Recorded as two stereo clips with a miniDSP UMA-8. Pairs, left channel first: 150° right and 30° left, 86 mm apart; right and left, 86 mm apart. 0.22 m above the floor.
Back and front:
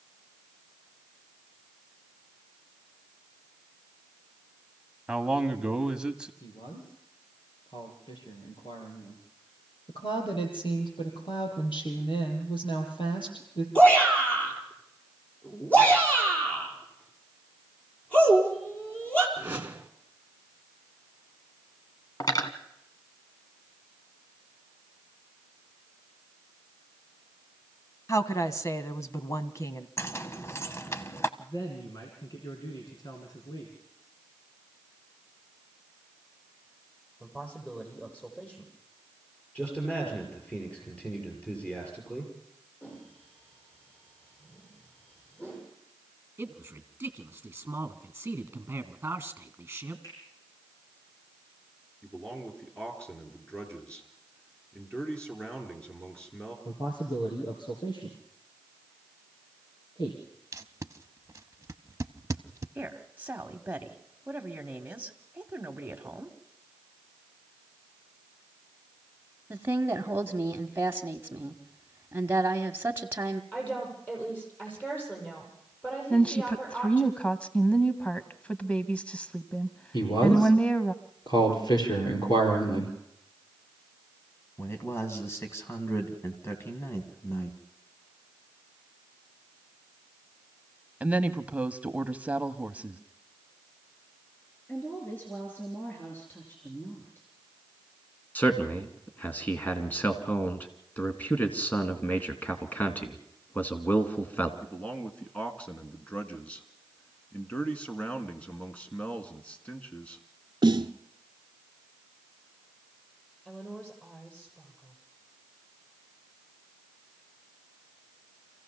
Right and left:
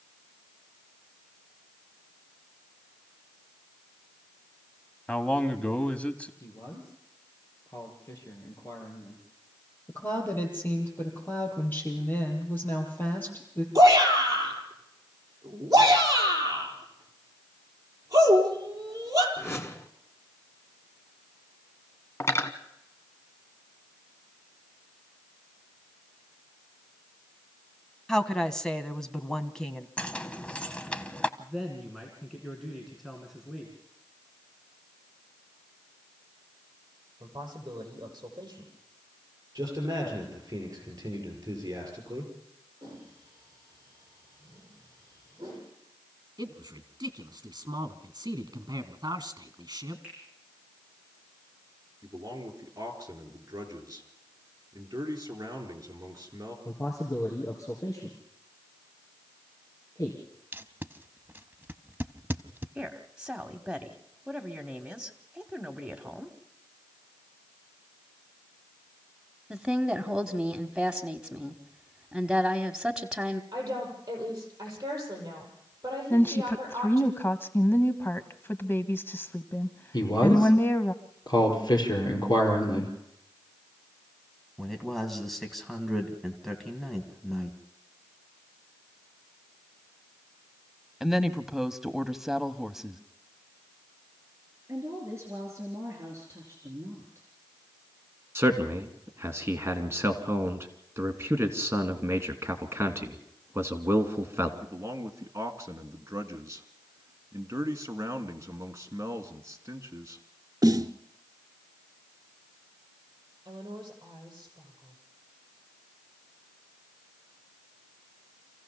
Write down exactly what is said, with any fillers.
How long ago is it? He was? Paul Fisher inquiringly. The cloud that had seemed but a cloud when she went in was now fast with. How could I say there was but one king and... Then you might think it your duty to tell Missus Lee. The possibility of salvation. Just imagine it, the Phoenix continued enthusiastically. It was ridiculously small and conceited compared with our stately ship. You belong with the oxen and the drudges, in dirty surroundings among smell. The possibility of salvation. Eight. Here, Sally, Betty, whatever your name is, ain't there nobody at home? The thing that holds me and fascinates me, and that I have such a time... I don't, at least, I scarcely know. But I then she put three new cots in the new part for the babies to sleep in. He was? And when they arrived... Called Fisher inquiringly. When it was the six hundred thirty-ninth night. And then he proposed to order saddle horses. And all this while Sir Marhaus touched them not. Certainly, as he had himself owned, the reputed son of Major Cavalcanti was a willful fellow. Along with the oxen and the drudges, in dirty surroundings among smells and stenches. Eleanor's eyes sparkled.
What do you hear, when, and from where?
5.1 s a man speaking: 35° right, 1.2 m
6.4 s a man speaking: 145° right, 5.5 m
9.9 s a woman speaking: 155° right, 5 m
13.8 s a shout: 140° left, 5 m
19.4 s a whoosh: 35° right, 1.5 m
22.2 s cutlery clinking: 135° right, 1.2 m
28.1 s a woman speaking: 170° right, 1.2 m
30.0 s keys jangling: 155° right, 0.8 m
31.4 s a man speaking: straight behind, 2.5 m
37.2 s a man speaking: 130° left, 6.5 m
39.5 s a man speaking: 135° left, 5.5 m
42.8 s a whoosh: 140° left, 9.5 m
46.4 s a man speaking: 85° left, 1.7 m
50.0 s a finger snap: 170° left, 8.5 m
52.0 s a man speaking: 135° left, 4 m
56.6 s a man speaking: 135° right, 3 m
60.5 s tape being pulled: 40° left, 0.6 m
62.8 s a woman speaking: 30° left, 1.4 m
69.5 s a woman speaking: 20° left, 1.2 m
73.5 s a woman speaking: 135° left, 8.5 m
76.1 s a woman speaking: 95° right, 1.0 m
79.9 s a man speaking: 125° right, 5 m
84.6 s a man speaking: 175° right, 1.9 m
91.0 s a woman speaking: 15° left, 0.9 m
94.7 s a woman speaking: 145° left, 3.5 m
98.3 s a man speaking: 145° left, 1.9 m
104.6 s a man speaking: 140° left, 1.9 m
110.6 s a snare drum: 50° left, 0.7 m
113.5 s a woman speaking: 135° left, 8.5 m